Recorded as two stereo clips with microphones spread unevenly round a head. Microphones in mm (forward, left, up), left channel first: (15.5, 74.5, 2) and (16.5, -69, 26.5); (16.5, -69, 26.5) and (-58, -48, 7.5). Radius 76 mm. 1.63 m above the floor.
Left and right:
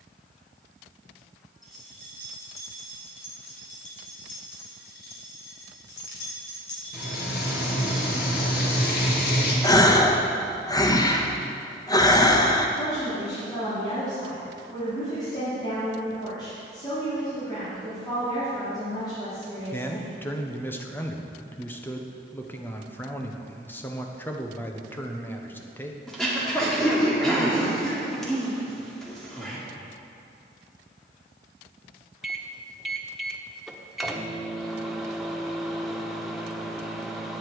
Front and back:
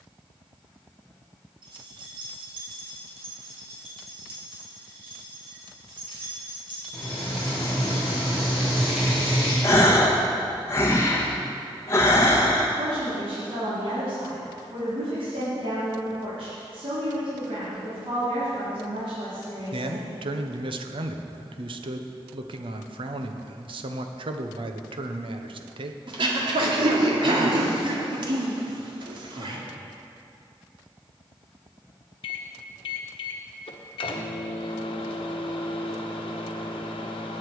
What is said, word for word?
Punctuation fell on the other side, where the roof extended down over the porch, so nearly to the ground that to fall barefoot was a much less serious Ken, thing. turning to Mister Underwood, who stood looking on frowningly, somewhat troubled by the turn matters had taken. All right.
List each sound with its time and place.
1.6 s keys jangling: 175° right, 3 m; by 7.9 s 100° left, 7 m
6.9 s frying: 75° left, 2.5 m
9.6 s a gasp: 20° left, 1.0 m
12.8 s a woman speaking: 160° left, 4.5 m
19.7 s a man speaking: 170° left, 1.0 m
26.1 s throat clearing: 175° right, 2 m
32.2 s a microwave: 5° right, 1.2 m